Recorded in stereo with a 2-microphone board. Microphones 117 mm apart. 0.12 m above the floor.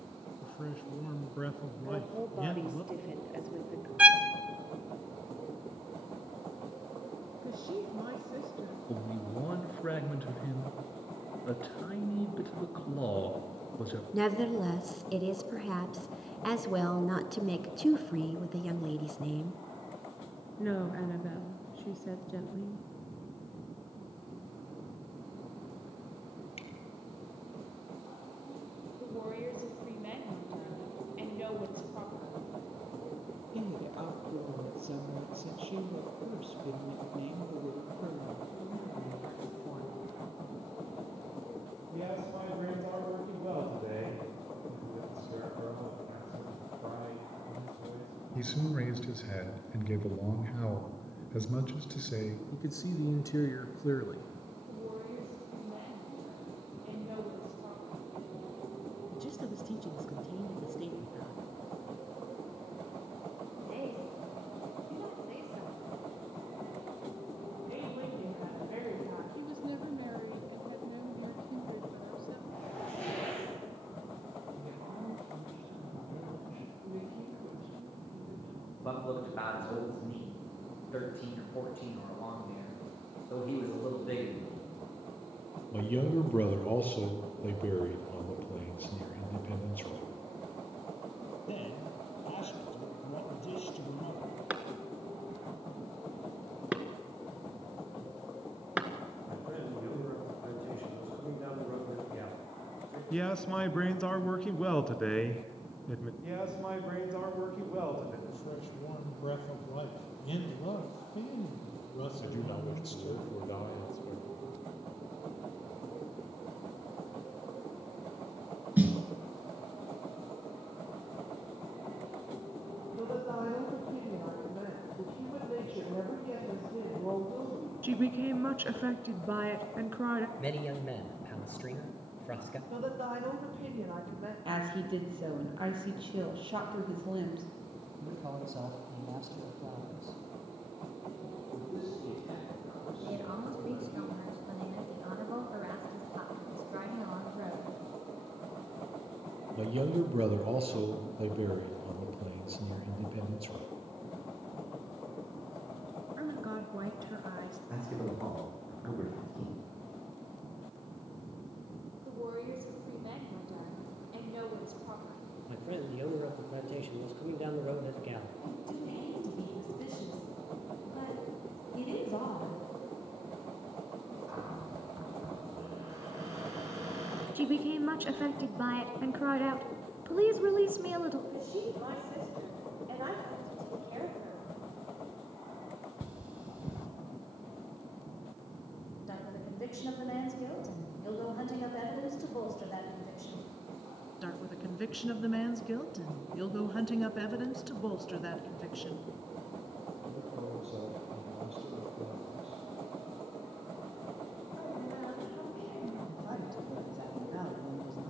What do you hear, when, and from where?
0.4 s a man speaking: 10° left (ahead or behind), 1.1 m
1.8 s a woman speaking: 10° right (ahead or behind), 2 m
4.0 s a violin: 10° right (ahead or behind), 0.9 m
7.4 s a woman speaking: 35° right (ahead or behind), 1.5 m
8.9 s a man speaking: 15° left (ahead or behind), 2 m
14.1 s a woman speaking: centre (ahead or behind), 1.2 m
20.6 s a woman speaking: centre (ahead or behind), 1.5 m
26.6 s a finger snap: 65° left (ahead or behind), 1.9 m
29.0 s a woman speaking: 15° right (ahead or behind), 4 m
33.5 s a woman speaking: 60° right (ahead or behind), 3 m
38.5 s a woman speaking: 15° left (ahead or behind), 6 m
41.9 s a man speaking: 75° right (ahead or behind), 5.5 m
48.4 s a man speaking: 10° left (ahead or behind), 2.5 m
52.5 s a man speaking: 30° left (ahead or behind), 1.1 m
54.7 s a woman speaking: 65° right (ahead or behind), 4.5 m
59.1 s a woman speaking: 5° left (ahead or behind), 1.7 m
63.6 s a woman speaking: 80° right, 7 m
67.7 s a woman speaking: 60° right (ahead or behind), 8 m
69.3 s a woman speaking: 45° right (ahead or behind), 2.0 m
72.5 s a zipper: 10° left (ahead or behind), 8 m
74.5 s a woman speaking: 80° right, 6.5 m
78.8 s a man speaking: 20° left (ahead or behind), 9 m
85.7 s a man speaking: 15° left (ahead or behind), 3 m
91.5 s a man speaking: 65° left (ahead or behind), 3.5 m
94.5 s a clap: 10° right (ahead or behind), 1.7 m
99.3 s a man speaking: 15° right (ahead or behind), 7.5 m
103.1 s a man speaking: 5° left (ahead or behind), 1.3 m
106.2 s a man speaking: 5° right (ahead or behind), 5.5 m
108.3 s a man speaking: 50° left (ahead or behind), 3 m
112.2 s a man speaking: 30° left (ahead or behind), 3 m
118.8 s a snare drum: 15° right (ahead or behind), 1.8 m
123.0 s a woman speaking: 10° right (ahead or behind), 3.5 m
127.8 s a woman speaking: 20° right (ahead or behind), 1.3 m
130.4 s a man speaking: 5° left (ahead or behind), 2.5 m
132.7 s a woman speaking: 70° right (ahead or behind), 3.5 m
134.4 s a woman speaking: 45° right (ahead or behind), 3.5 m
138.0 s a man speaking: 30° right (ahead or behind), 4 m
141.5 s a man speaking: 10° left (ahead or behind), 4.5 m
143.0 s a woman speaking: 55° right (ahead or behind), 5 m
149.6 s a man speaking: 55° right (ahead or behind), 2.5 m
156.2 s a woman speaking: 35° right (ahead or behind), 1.8 m
157.7 s a man speaking: 10° right (ahead or behind), 9 m
162.1 s a woman speaking: 50° right (ahead or behind), 4.5 m
165.5 s a man speaking: 60° right (ahead or behind), 2.5 m
168.4 s a woman speaking: 40° left (ahead or behind), 7 m
174.3 s a cupboard door: 25° right (ahead or behind), 5 m
177.3 s a woman speaking: 15° right (ahead or behind), 1.5 m
181.3 s a woman speaking: 55° right (ahead or behind), 9.5 m
186.0 s cutlery clinking: 15° right (ahead or behind), 3 m
189.1 s a woman speaking: 30° left (ahead or behind), 8 m
194.2 s a woman speaking: centre (ahead or behind), 1.5 m
200.1 s a man speaking: 65° right (ahead or behind), 4 m
204.6 s a woman speaking: 15° left (ahead or behind), 10 m
206.1 s a man speaking: 40° right (ahead or behind), 5 m